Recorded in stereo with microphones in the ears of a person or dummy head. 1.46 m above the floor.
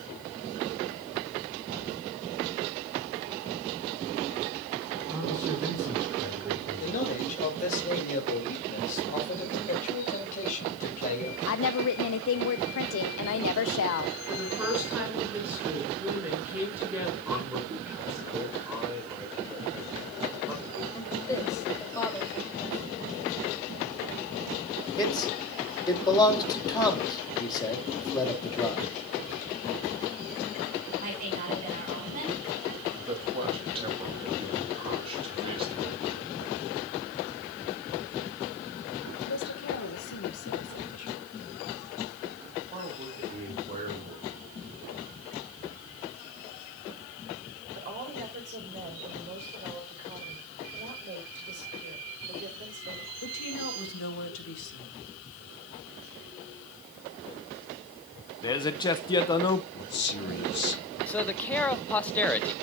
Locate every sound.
5.1 s a man speaking: 15° right (ahead or behind), 6 m
6.8 s a man speaking: 45° left (ahead or behind), 3 m
11.4 s a woman speaking: 70° left (ahead or behind), 0.6 m
14.3 s a woman speaking: 10° right (ahead or behind), 7 m
17.2 s a man speaking: 10° right (ahead or behind), 6.5 m
20.9 s a woman speaking: 15° left (ahead or behind), 3 m
25.0 s a man speaking: 25° left (ahead or behind), 3 m
31.0 s a woman speaking: 45° right (ahead or behind), 5 m
32.9 s a man speaking: 25° right (ahead or behind), 3 m
39.3 s a woman speaking: 85° left, 1.7 m
42.7 s a man speaking: 35° right (ahead or behind), 3.5 m
47.8 s a woman speaking: 40° right (ahead or behind), 7 m
53.2 s a woman speaking: 75° left (ahead or behind), 2.5 m
58.4 s a man speaking: 25° left (ahead or behind), 0.8 m
59.7 s a man speaking: 55° left (ahead or behind), 1.4 m
61.1 s a man speaking: 5° left (ahead or behind), 0.9 m